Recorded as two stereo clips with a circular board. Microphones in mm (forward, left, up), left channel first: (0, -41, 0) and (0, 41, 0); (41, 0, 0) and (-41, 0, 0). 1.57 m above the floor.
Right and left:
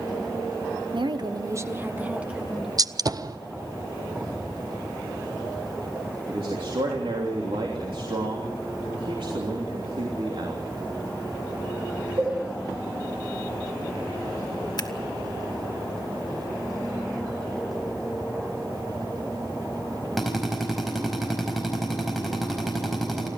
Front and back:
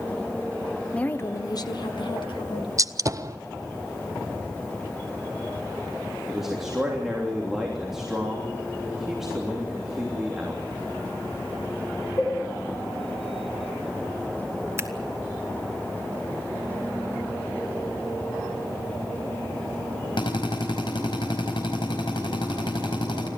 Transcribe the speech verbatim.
Married women usually have the head covered. It is extraordinarily light and strong, keeps the wind completely out.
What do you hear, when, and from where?
0.9 s a woman speaking: 80° left, 0.9 m; by 2.7 s 10° left, 2 m
2.8 s a gunshot: 130° left, 0.5 m
6.3 s a man speaking: 95° left, 3 m
12.2 s a cowbell: 55° left, 7.5 m
14.8 s scissors: 125° right, 1.6 m
20.2 s a drill: straight ahead, 4.5 m